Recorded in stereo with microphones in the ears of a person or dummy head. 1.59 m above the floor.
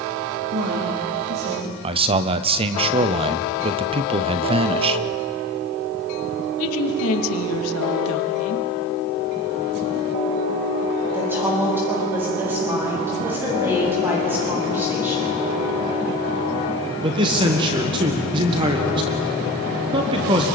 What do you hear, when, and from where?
0.5 s a woman speaking: 50° right (ahead or behind), 3 m
1.8 s a man speaking: 30° right (ahead or behind), 0.7 m
6.6 s a woman speaking: 80° left, 2.5 m
11.1 s a woman speaking: 10° right (ahead or behind), 8 m
17.0 s a man speaking: 25° right (ahead or behind), 1.4 m